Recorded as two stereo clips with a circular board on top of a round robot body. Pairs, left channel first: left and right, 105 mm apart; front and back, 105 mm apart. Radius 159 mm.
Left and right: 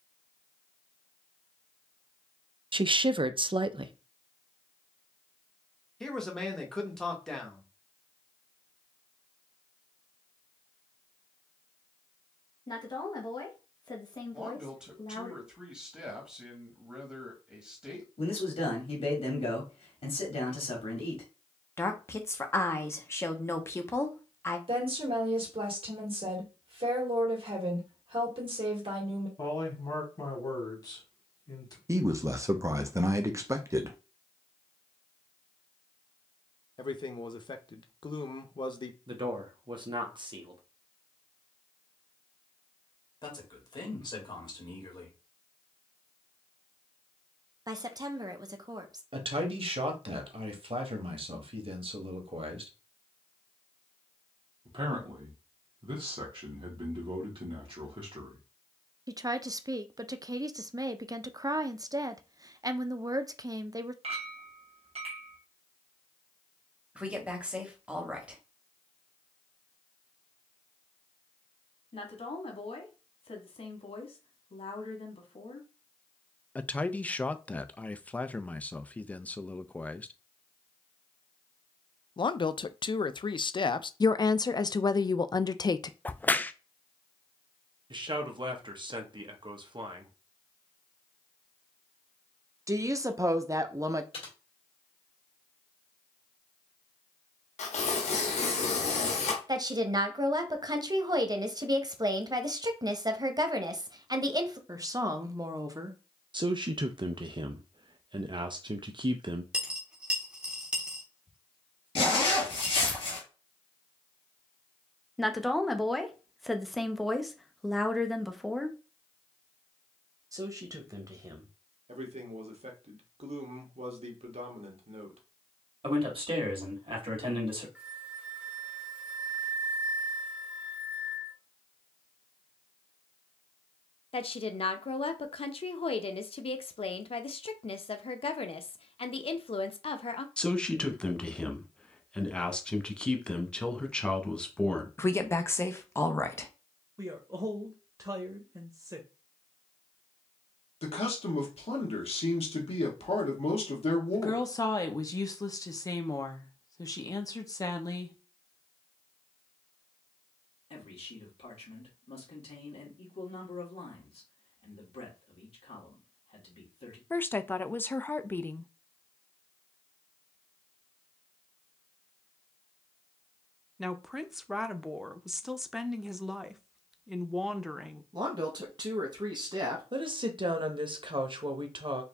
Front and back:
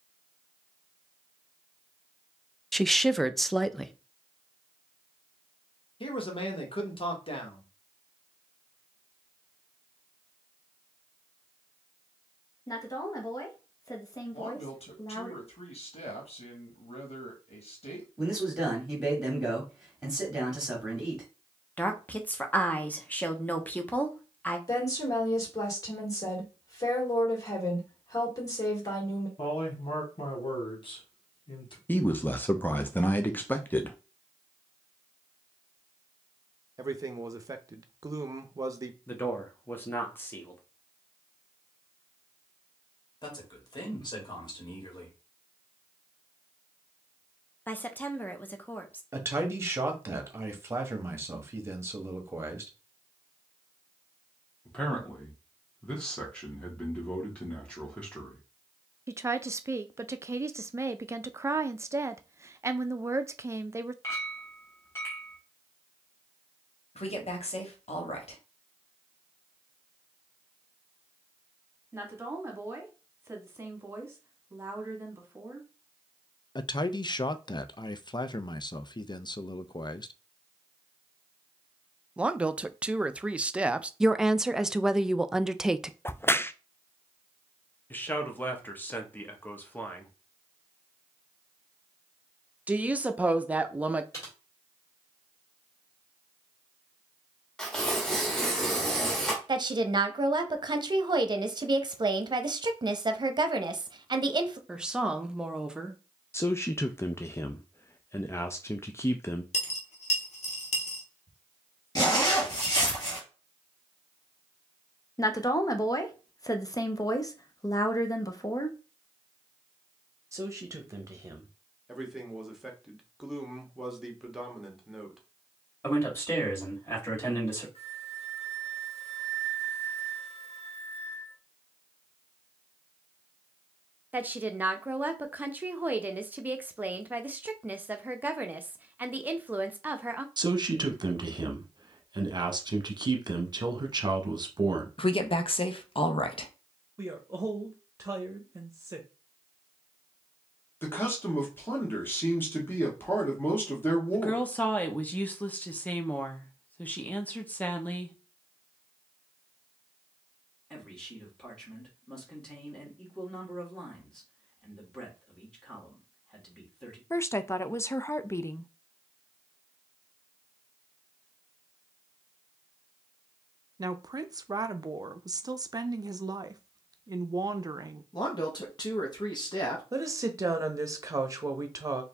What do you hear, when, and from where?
2.7 s a woman speaking: 85° right, 0.6 m
6.0 s a man speaking: 5° left, 1.5 m
12.7 s a woman speaking: 50° left, 1.3 m
14.3 s a man speaking: 10° right, 1.6 m
18.2 s a man speaking: 100° left, 2 m
21.8 s a woman speaking: 60° left, 1.1 m
24.7 s a woman speaking: 55° right, 2 m
29.4 s a man speaking: 40° left, 2.0 m
31.9 s a man speaking: 55° right, 0.8 m
36.8 s a man speaking: 125° left, 0.7 m
39.1 s a man speaking: 65° right, 1.4 m
43.2 s a man speaking: 45° left, 2.0 m
47.7 s a woman speaking: 65° right, 1.0 m
49.1 s a man speaking: 115° right, 1.2 m
54.6 s a man speaking: 75° right, 1.5 m
59.1 s a woman speaking: 125° right, 0.6 m
64.0 s a clink: 65° right, 1.3 m
67.0 s a woman speaking: 10° right, 1.5 m
71.9 s a woman speaking: 115° left, 1.5 m
76.5 s a man speaking: 20° left, 0.6 m
82.2 s a man speaking: 105° left, 0.5 m
84.0 s a woman speaking: 100° left, 0.5 m
86.0 s a crack: 40° left, 0.5 m
87.9 s a man speaking: 70° right, 1.2 m
92.7 s a woman speaking: 115° right, 0.8 m
94.1 s typing on a keyboard: 60° left, 2.5 m
97.6 s tearing paper: 85° left, 0.8 m
99.5 s a woman speaking: 135° right, 0.9 m
104.7 s a woman speaking: 105° right, 1.0 m
106.3 s a man speaking: 60° right, 0.5 m
109.5 s a dropped coin: 10° right, 1.1 m
112.0 s a zipper: 55° left, 2.5 m
115.2 s a woman speaking: straight ahead, 1.0 m
120.3 s a man speaking: 130° right, 1.1 m
121.9 s a man speaking: 90° right, 1.3 m
125.8 s a man speaking: 65° right, 2 m
127.8 s a flute: 15° right, 1.1 m
134.1 s a woman speaking: 110° left, 0.8 m
140.4 s a man speaking: 165° left, 1.1 m
145.0 s a woman speaking: 25° left, 0.8 m
147.0 s a man speaking: 130° right, 1.0 m
150.8 s a man speaking: 70° left, 1.6 m
154.1 s a woman speaking: 65° left, 1.0 m
160.7 s a man speaking: 85° left, 1.9 m
167.1 s a woman speaking: 40° left, 0.5 m
173.8 s a woman speaking: 175° right, 0.7 m
178.1 s a man speaking: 45° right, 1.2 m
179.9 s a woman speaking: 120° right, 1.0 m